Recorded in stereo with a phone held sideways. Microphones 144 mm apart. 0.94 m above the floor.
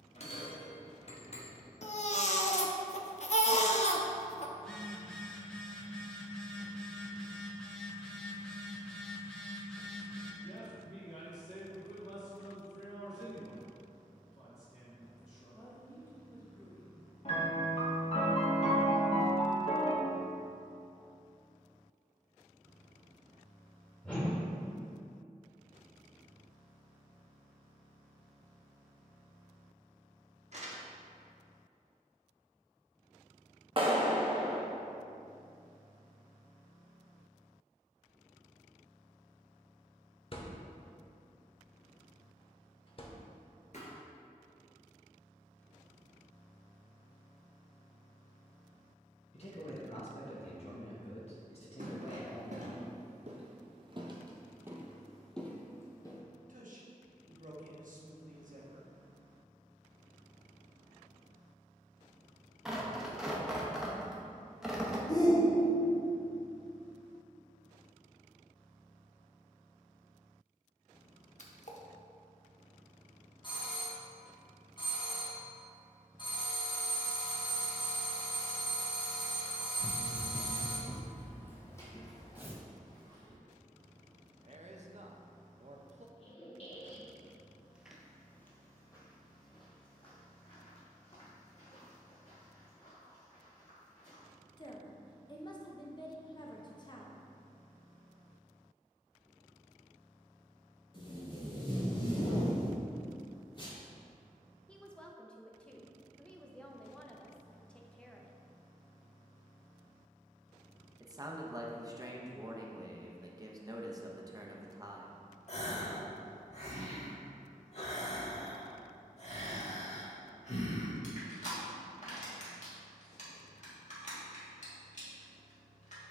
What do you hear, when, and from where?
0.1 s a bell: 50° left (ahead or behind), 0.9 m
1.8 s a baby crying: 50° left (ahead or behind), 0.5 m
4.6 s a phone buzzing: 5° left (ahead or behind), 0.8 m
10.4 s a man speaking: 55° left (ahead or behind), 1.4 m
15.5 s a woman speaking: 20° left (ahead or behind), 1.3 m
17.2 s a piano: 45° left (ahead or behind), 0.9 m
24.0 s a whoosh: 10° left (ahead or behind), 1.4 m
30.5 s crumpling: 50° right (ahead or behind), 1.1 m
33.8 s a clap: 40° right (ahead or behind), 1.2 m
40.3 s a thud: 40° left (ahead or behind), 0.7 m
43.7 s a thud: 50° left (ahead or behind), 1.7 m
49.3 s a man speaking: 50° left (ahead or behind), 0.9 m
51.8 s footsteps: 60° right (ahead or behind), 2 m; by 56.2 s 25° left (ahead or behind), 1.2 m
56.5 s a man speaking: 65° right (ahead or behind), 1.2 m
62.6 s tearing paper: 5° right (ahead or behind), 0.9 m
65.1 s a shout: 25° left (ahead or behind), 0.7 m
71.4 s a splash: 55° left (ahead or behind), 0.7 m
73.4 s a doorbell: 30° left (ahead or behind), 1.4 m
79.8 s running footsteps: 15° right (ahead or behind), 1.0 m; by 83.3 s 30° left (ahead or behind), 2 m
82.3 s tearing paper: 10° right (ahead or behind), 1.2 m
84.4 s a man speaking: 55° right (ahead or behind), 0.5 m
86.2 s a squeak: 45° left (ahead or behind), 1.3 m
87.8 s footsteps: 10° right (ahead or behind), 0.9 m; by 94.2 s 50° left (ahead or behind), 4.5 m
94.6 s a woman speaking: 30° left (ahead or behind), 0.6 m
100.9 s tape being pulled: 35° left (ahead or behind), 1.8 m
104.7 s a woman speaking: 5° left (ahead or behind), 0.6 m
111.0 s a man speaking: 25° right (ahead or behind), 0.7 m
115.5 s a gasp: 50° left (ahead or behind), 0.9 m
121.0 s crushing: 55° left (ahead or behind), 1.6 m